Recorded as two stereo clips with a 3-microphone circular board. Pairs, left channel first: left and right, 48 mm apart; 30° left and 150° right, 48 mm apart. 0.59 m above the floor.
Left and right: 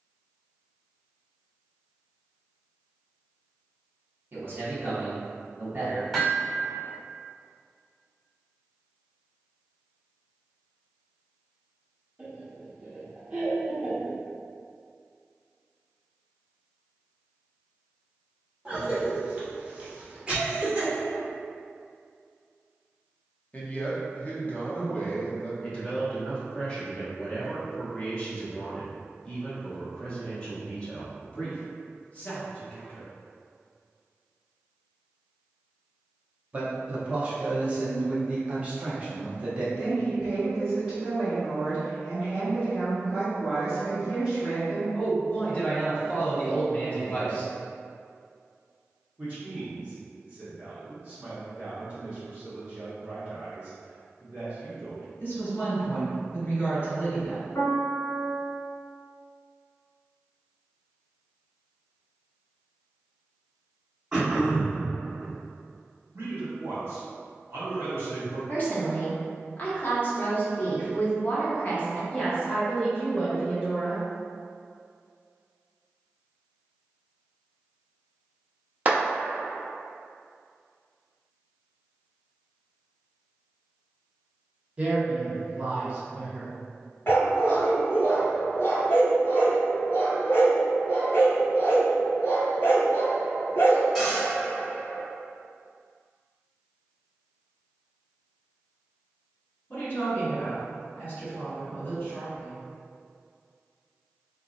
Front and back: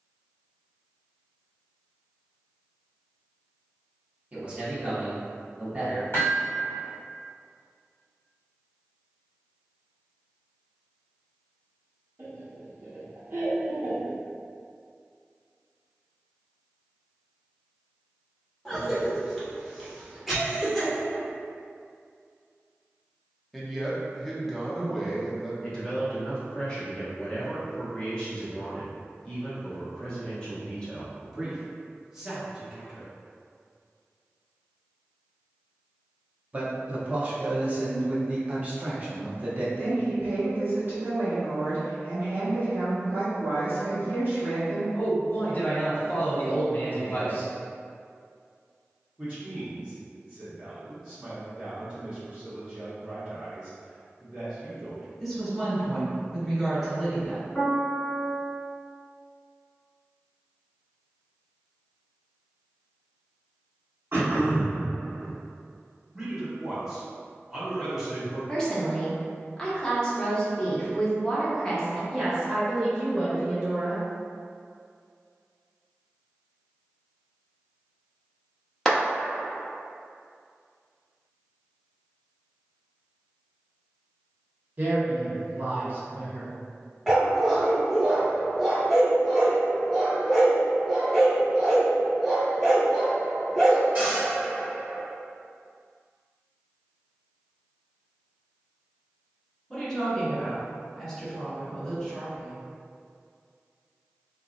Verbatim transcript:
It was heavy going, no better. And yet it had gone away and the It developed enough pressure to get whatever appropriations it wanted, even over presidential veto. Brief, Sauertiger. But Laploshka listened with the abstraction of the dead. Then he paid a visit to the landlord and handed him likewise a Hirschregen. Oh, why did I not follow the old man's advice? which means, said Baloo, smiling down into Miss Priscilla's young bright eyes, that you don't. This was one point with regard to Lydia. Read it at once. I would rather say per- Personally, I class roast beef with watercress and Yes, I believe you would, Theodora. Therein lies liquor. What are you talking about? asked her father a little sharply.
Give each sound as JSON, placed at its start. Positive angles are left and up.
{"t": 4.3, "sound": "a man speaking", "azimuth_deg": -95, "distance_m": 1.2}
{"t": 6.1, "sound": "hammering", "azimuth_deg": 5, "distance_m": 1.4}
{"t": 12.2, "sound": "laughter", "azimuth_deg": -165, "distance_m": 0.9}
{"t": 18.6, "sound": "a cough", "azimuth_deg": -60, "distance_m": 1.1}
{"t": 23.5, "sound": "a man speaking", "azimuth_deg": 115, "distance_m": 0.7}
{"t": 25.6, "sound": "a man speaking", "azimuth_deg": 70, "distance_m": 0.6}
{"t": 31.2, "sound": "a man speaking", "azimuth_deg": 135, "distance_m": 0.8}
{"t": 36.5, "sound": "a man speaking", "azimuth_deg": -120, "distance_m": 0.6}
{"t": 39.8, "sound": "a woman speaking", "azimuth_deg": -175, "distance_m": 0.8}
{"t": 45.0, "sound": "a man speaking", "azimuth_deg": 45, "distance_m": 0.9}
{"t": 49.2, "sound": "a man speaking", "azimuth_deg": -110, "distance_m": 1.0}
{"t": 55.2, "sound": "a woman speaking", "azimuth_deg": 115, "distance_m": 1.4}
{"t": 57.5, "sound": "a piano", "azimuth_deg": 115, "distance_m": 1.0}
{"t": 64.1, "sound": "throat clearing", "azimuth_deg": -155, "distance_m": 1.4}
{"t": 66.1, "sound": "a man speaking", "azimuth_deg": -75, "distance_m": 1.3}
{"t": 68.5, "sound": "a woman speaking", "azimuth_deg": 95, "distance_m": 0.8}
{"t": 72.1, "sound": "a woman speaking", "azimuth_deg": 145, "distance_m": 1.3}
{"t": 78.8, "sound": "a clap", "azimuth_deg": -50, "distance_m": 0.7}
{"t": 84.8, "sound": "a man speaking", "azimuth_deg": -135, "distance_m": 1.0}
{"t": 87.1, "sound": "a dog barking", "azimuth_deg": 125, "distance_m": 1.1}
{"t": 94.0, "sound": "a cupboard door", "azimuth_deg": 175, "distance_m": 1.5}
{"t": 99.7, "sound": "a woman speaking", "azimuth_deg": 110, "distance_m": 1.6}